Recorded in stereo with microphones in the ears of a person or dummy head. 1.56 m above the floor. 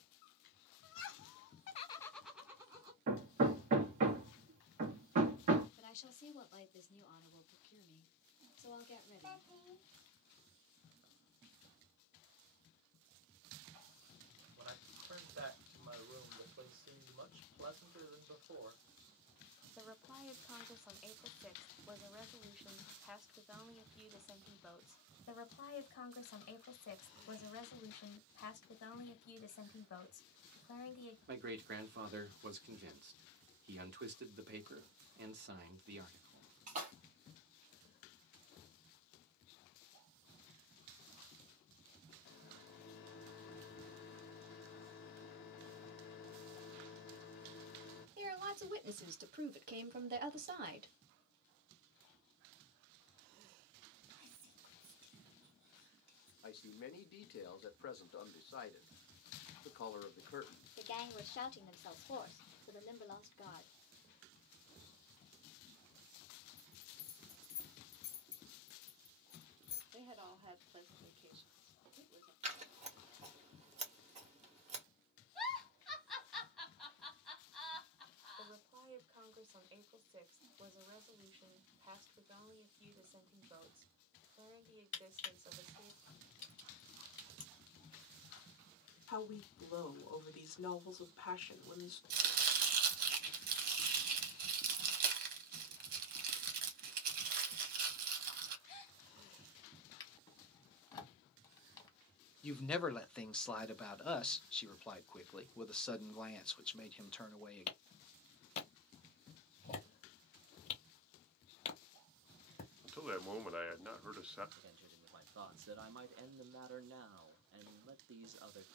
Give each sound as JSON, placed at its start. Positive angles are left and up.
{"t": 0.8, "sound": "laughter", "side_deg": 65, "distance_m": 1.1}
{"t": 3.1, "sound": "hammering", "side_deg": -40, "distance_m": 0.7}
{"t": 5.8, "sound": "a woman speaking", "side_deg": 40, "distance_m": 1.0}
{"t": 9.2, "sound": "a child speaking", "side_deg": -25, "distance_m": 1.2}
{"t": 14.6, "sound": "a man speaking", "side_deg": -70, "distance_m": 1.0}
{"t": 19.8, "sound": "a woman speaking", "side_deg": 0, "distance_m": 0.7}
{"t": 25.3, "sound": "a woman speaking", "side_deg": 65, "distance_m": 1.4}
{"t": 31.3, "sound": "a man speaking", "side_deg": -50, "distance_m": 0.8}
{"t": 36.7, "sound": "a splash", "side_deg": -40, "distance_m": 0.8}
{"t": 42.2, "sound": "a microwave", "side_deg": 55, "distance_m": 1.1}
{"t": 48.2, "sound": "a woman speaking", "side_deg": -55, "distance_m": 0.7}
{"t": 54.2, "sound": "whispering", "side_deg": -60, "distance_m": 0.8}
{"t": 56.4, "sound": "a man speaking", "side_deg": 55, "distance_m": 0.7}
{"t": 60.8, "sound": "a woman speaking", "side_deg": 45, "distance_m": 1.0}
{"t": 66.6, "sound": "a bell", "side_deg": 60, "distance_m": 0.8}
{"t": 69.9, "sound": "a woman speaking", "side_deg": -25, "distance_m": 0.9}
{"t": 72.4, "sound": "scissors", "side_deg": -30, "distance_m": 1.0}
{"t": 75.3, "sound": "a giggle", "side_deg": 0, "distance_m": 1.3}
{"t": 78.4, "sound": "a woman speaking", "side_deg": -25, "distance_m": 1.2}
{"t": 84.9, "sound": "crushing", "side_deg": 45, "distance_m": 1.7}
{"t": 89.1, "sound": "a woman speaking", "side_deg": 85, "distance_m": 1.0}
{"t": 92.1, "sound": "chopping", "side_deg": -60, "distance_m": 0.8}
{"t": 98.7, "sound": "a gasp", "side_deg": 40, "distance_m": 1.5}
{"t": 100.0, "sound": "a drawer", "side_deg": 15, "distance_m": 1.0}
{"t": 102.4, "sound": "a man speaking", "side_deg": 10, "distance_m": 0.5}
{"t": 107.7, "sound": "a clap", "side_deg": 40, "distance_m": 1.1}
{"t": 112.8, "sound": "a man speaking", "side_deg": -5, "distance_m": 0.6}
{"t": 114.6, "sound": "a man speaking", "side_deg": -65, "distance_m": 0.5}